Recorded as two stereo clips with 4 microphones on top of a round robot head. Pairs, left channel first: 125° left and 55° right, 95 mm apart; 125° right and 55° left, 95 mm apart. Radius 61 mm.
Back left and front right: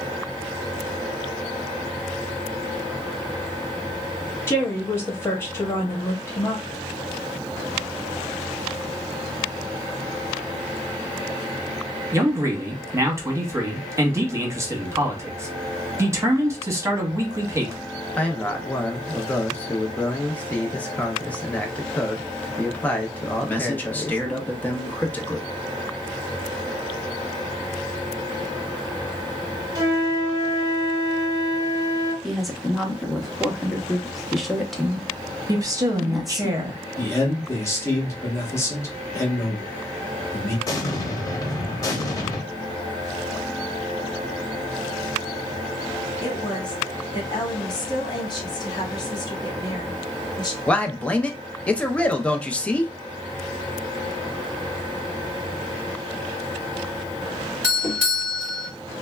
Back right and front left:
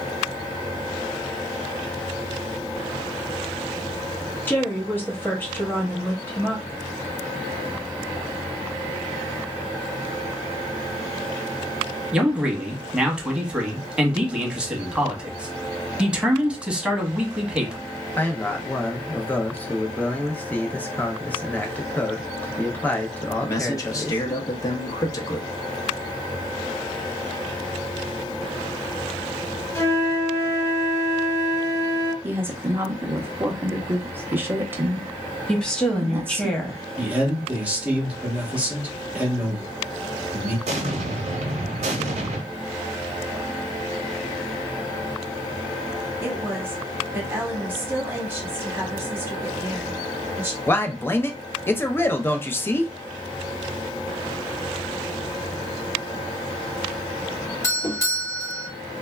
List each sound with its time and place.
4.5 s a woman speaking: 175° left, 1.4 m
12.1 s a man speaking: 20° right, 0.9 m
18.2 s a man speaking: straight behind, 0.6 m
23.4 s a man speaking: 170° right, 0.8 m
29.8 s a flute: 80° right, 1.2 m
32.2 s a woman speaking: 35° left, 0.7 m
35.5 s a woman speaking: 50° right, 1.0 m
37.0 s a man speaking: 115° left, 1.2 m
40.7 s an explosion: 70° left, 0.6 m
46.2 s a woman speaking: 115° left, 1.3 m
50.7 s a man speaking: 170° right, 0.5 m
57.6 s a doorbell: 160° right, 2.0 m